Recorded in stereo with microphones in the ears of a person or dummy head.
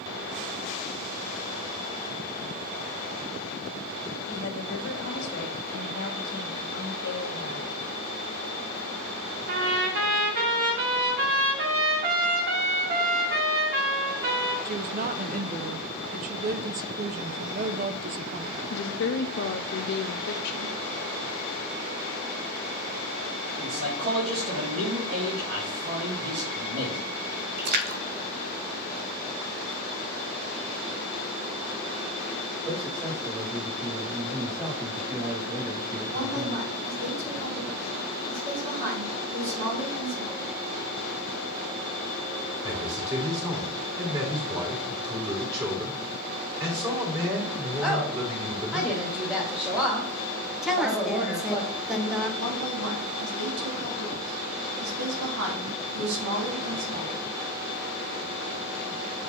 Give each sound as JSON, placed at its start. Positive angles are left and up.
{"t": 4.3, "sound": "a woman speaking", "side_deg": 65, "distance_m": 2.0}
{"t": 9.5, "sound": "a trumpet", "side_deg": -55, "distance_m": 2.0}
{"t": 14.7, "sound": "a woman speaking", "side_deg": -40, "distance_m": 0.6}
{"t": 18.7, "sound": "a woman speaking", "side_deg": 60, "distance_m": 0.6}
{"t": 23.6, "sound": "a man speaking", "side_deg": -50, "distance_m": 3.0}
{"t": 27.6, "sound": "a splash", "side_deg": -50, "distance_m": 1.0}
{"t": 32.6, "sound": "a man speaking", "side_deg": -15, "distance_m": 3.0}
{"t": 36.1, "sound": "a woman speaking", "side_deg": -45, "distance_m": 3.5}
{"t": 42.6, "sound": "a man speaking", "side_deg": -15, "distance_m": 3.0}
{"t": 47.8, "sound": "a woman speaking", "side_deg": -5, "distance_m": 2.5}
{"t": 50.6, "sound": "a woman speaking", "side_deg": -5, "distance_m": 1.3}
{"t": 52.4, "sound": "a woman speaking", "side_deg": -85, "distance_m": 2.5}